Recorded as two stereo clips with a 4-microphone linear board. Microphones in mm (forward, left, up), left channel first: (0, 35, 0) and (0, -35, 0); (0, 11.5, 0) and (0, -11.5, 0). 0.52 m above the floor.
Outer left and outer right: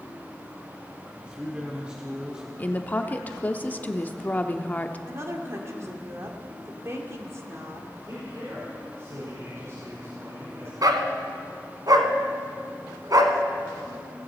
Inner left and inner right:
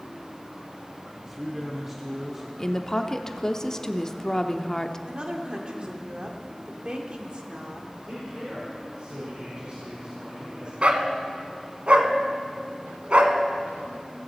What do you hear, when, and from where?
1.2 s a man speaking: 15° right (ahead or behind), 1.1 m
2.6 s a woman speaking: 25° left (ahead or behind), 0.7 m
5.1 s a woman speaking: 45° right (ahead or behind), 1.5 m
8.0 s a man speaking: 50° right (ahead or behind), 4.5 m
10.8 s a dog barking: 65° right (ahead or behind), 1.1 m